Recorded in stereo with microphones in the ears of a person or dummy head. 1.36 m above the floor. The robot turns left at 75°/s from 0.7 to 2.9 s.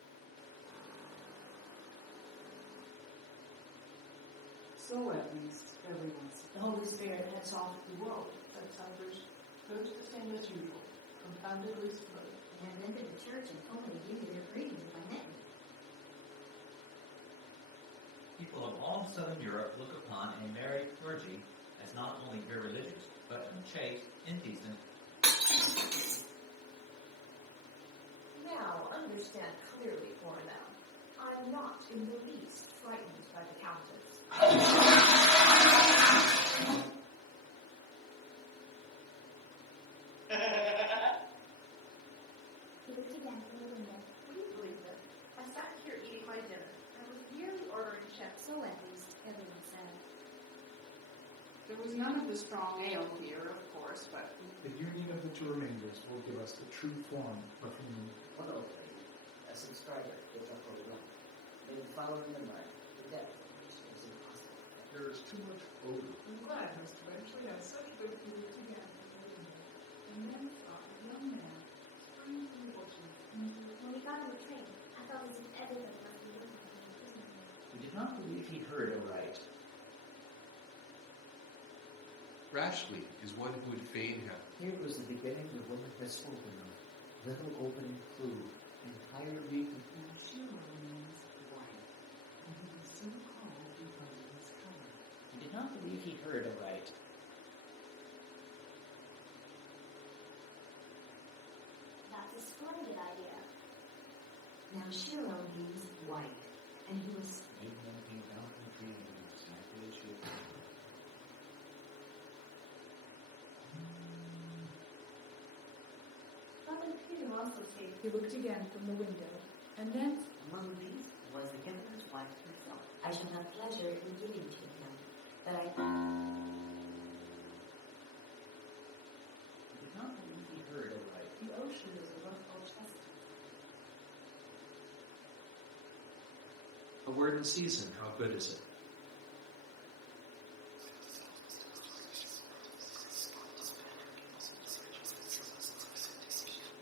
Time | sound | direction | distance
4.8 | a woman speaking | 5° left (ahead or behind) | 1.2 m
6.5 | a woman speaking | 40° right (ahead or behind) | 1.2 m
7.9 | a woman speaking | centre (ahead or behind) | 1.7 m
12.5 | a woman speaking | 15° left (ahead or behind) | 0.8 m
18.4 | a man speaking | 65° left (ahead or behind) | 1.1 m
25.2 | breaking glass | 5° right (ahead or behind) | 1.3 m
28.3 | a woman speaking | 20° left (ahead or behind) | 1.2 m
34.3 | a toilet flushing | 10° right (ahead or behind) | 1.3 m
40.3 | laughter | centre (ahead or behind) | 0.6 m
42.9 | a woman speaking | 35° left (ahead or behind) | 1.2 m
44.3 | a woman speaking | 5° left (ahead or behind) | 1.5 m
48.4 | a woman speaking | 50° right (ahead or behind) | 0.5 m
51.7 | a woman speaking | 20° right (ahead or behind) | 0.9 m
54.6 | a man speaking | 70° left (ahead or behind) | 0.9 m
58.3 | a man speaking | 15° right (ahead or behind) | 1.4 m
64.9 | a man speaking | centre (ahead or behind) | 1.7 m
66.2 | a woman speaking | 80° left | 1.0 m
68.2 | a woman speaking | 55° left (ahead or behind) | 1.2 m
73.8 | a woman speaking | 50° left (ahead or behind) | 0.9 m
77.7 | a man speaking | centre (ahead or behind) | 1.7 m
82.5 | a man speaking | 55° left (ahead or behind) | 0.5 m
84.6 | a man speaking | 25° left (ahead or behind) | 0.7 m
89.9 | a woman speaking | 20° left (ahead or behind) | 0.9 m
95.3 | a man speaking | 35° left (ahead or behind) | 0.5 m
102.1 | a woman speaking | 5° left (ahead or behind) | 1.6 m
104.7 | a woman speaking | 5° right (ahead or behind) | 1.4 m
107.5 | a man speaking | 35° right (ahead or behind) | 1.0 m
110.2 | an explosion | 45° right (ahead or behind) | 0.9 m
113.6 | a phone buzzing | 20° right (ahead or behind) | 1.0 m
116.7 | a woman speaking | 50° right (ahead or behind) | 1.5 m
118.0 | a woman speaking | 5° left (ahead or behind) | 0.8 m
120.4 | a man speaking | 10° left (ahead or behind) | 0.9 m
123.0 | a woman speaking | 65° left (ahead or behind) | 1.4 m
125.8 | a guitar | 75° left (ahead or behind) | 1.3 m
129.7 | a man speaking | 15° left (ahead or behind) | 0.8 m
131.4 | a woman speaking | 15° right (ahead or behind) | 1.2 m
137.1 | a man speaking | 70° right (ahead or behind) | 0.8 m
140.8 | whispering | 70° right (ahead or behind) | 0.6 m